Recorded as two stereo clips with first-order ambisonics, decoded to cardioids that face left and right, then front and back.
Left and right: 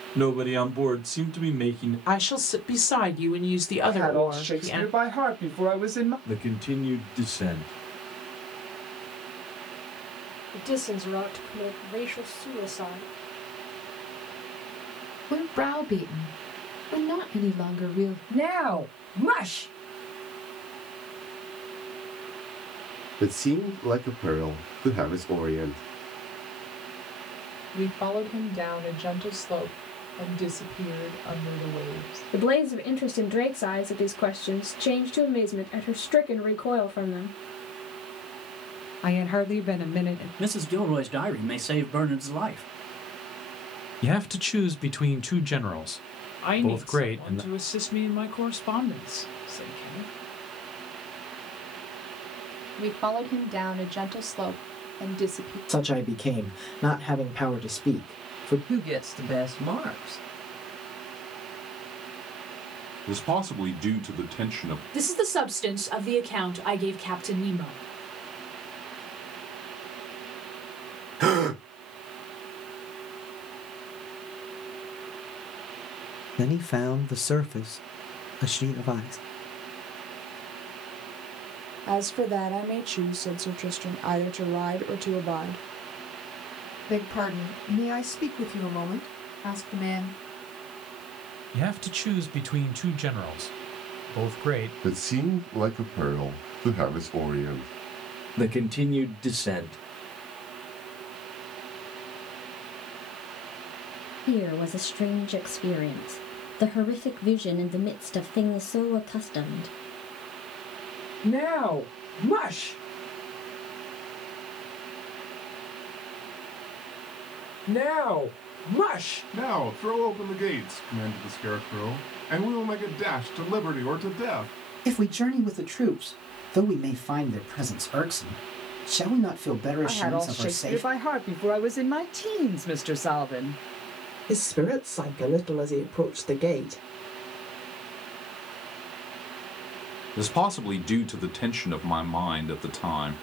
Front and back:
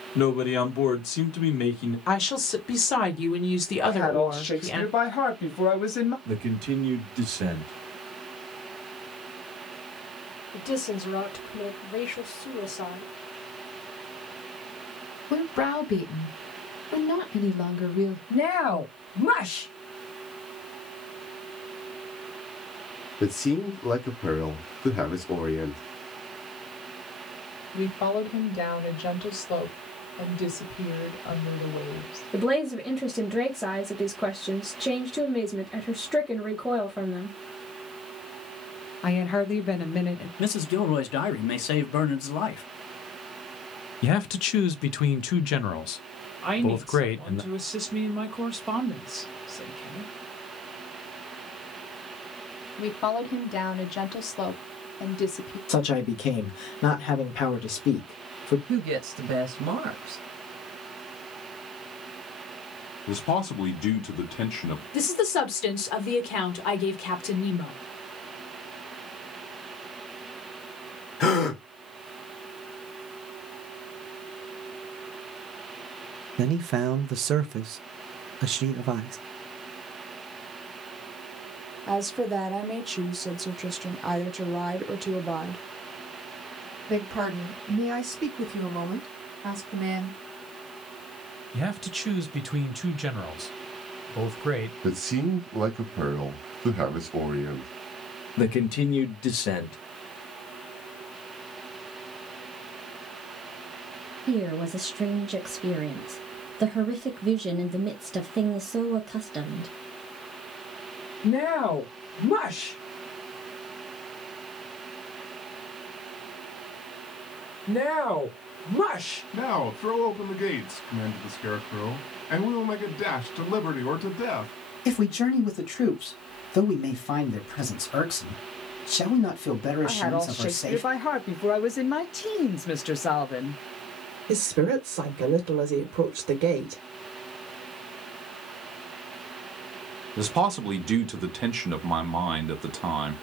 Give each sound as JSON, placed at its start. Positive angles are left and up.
{"t": 0.1, "sound": "a man speaking", "azimuth_deg": -15, "distance_m": 1.3}
{"t": 2.1, "sound": "a woman speaking", "azimuth_deg": 55, "distance_m": 1.0}
{"t": 3.8, "sound": "a woman speaking", "azimuth_deg": -40, "distance_m": 1.3}
{"t": 6.2, "sound": "a man speaking", "azimuth_deg": 150, "distance_m": 1.2}
{"t": 10.5, "sound": "a woman speaking", "azimuth_deg": 25, "distance_m": 1.6}
{"t": 15.3, "sound": "a woman speaking", "azimuth_deg": 40, "distance_m": 1.4}
{"t": 18.3, "sound": "a woman speaking", "azimuth_deg": -5, "distance_m": 1.6}
{"t": 23.2, "sound": "a man speaking", "azimuth_deg": -50, "distance_m": 0.8}
{"t": 27.7, "sound": "a woman speaking", "azimuth_deg": 20, "distance_m": 1.7}
{"t": 32.3, "sound": "a woman speaking", "azimuth_deg": 90, "distance_m": 0.8}
{"t": 39.0, "sound": "a woman speaking", "azimuth_deg": 55, "distance_m": 0.7}
{"t": 40.4, "sound": "a man speaking", "azimuth_deg": -15, "distance_m": 0.9}
{"t": 44.0, "sound": "a man speaking", "azimuth_deg": 20, "distance_m": 0.6}
{"t": 46.4, "sound": "a woman speaking", "azimuth_deg": 95, "distance_m": 1.1}
{"t": 52.8, "sound": "a woman speaking", "azimuth_deg": -30, "distance_m": 0.8}
{"t": 55.7, "sound": "a man speaking", "azimuth_deg": 10, "distance_m": 1.1}
{"t": 58.7, "sound": "a woman speaking", "azimuth_deg": -160, "distance_m": 1.4}
{"t": 63.1, "sound": "a man speaking", "azimuth_deg": -30, "distance_m": 0.7}
{"t": 64.9, "sound": "a woman speaking", "azimuth_deg": -25, "distance_m": 1.3}
{"t": 71.2, "sound": "a gasp", "azimuth_deg": -50, "distance_m": 0.9}
{"t": 76.4, "sound": "a man speaking", "azimuth_deg": 145, "distance_m": 0.6}
{"t": 81.9, "sound": "a woman speaking", "azimuth_deg": -105, "distance_m": 0.6}
{"t": 86.9, "sound": "a woman speaking", "azimuth_deg": 120, "distance_m": 1.5}
{"t": 91.5, "sound": "a man speaking", "azimuth_deg": -95, "distance_m": 0.8}
{"t": 94.8, "sound": "a man speaking", "azimuth_deg": -125, "distance_m": 0.9}
{"t": 98.4, "sound": "a man speaking", "azimuth_deg": 5, "distance_m": 0.9}
{"t": 104.3, "sound": "a woman speaking", "azimuth_deg": 110, "distance_m": 0.9}
{"t": 111.2, "sound": "a woman speaking", "azimuth_deg": 30, "distance_m": 1.1}
{"t": 117.7, "sound": "a woman speaking", "azimuth_deg": 75, "distance_m": 1.1}
{"t": 119.3, "sound": "a man speaking", "azimuth_deg": 25, "distance_m": 1.9}
{"t": 124.8, "sound": "a man speaking", "azimuth_deg": -30, "distance_m": 1.6}
{"t": 129.8, "sound": "a woman speaking", "azimuth_deg": -5, "distance_m": 0.5}
{"t": 134.3, "sound": "a woman speaking", "azimuth_deg": -175, "distance_m": 1.1}
{"t": 140.2, "sound": "a man speaking", "azimuth_deg": 155, "distance_m": 0.7}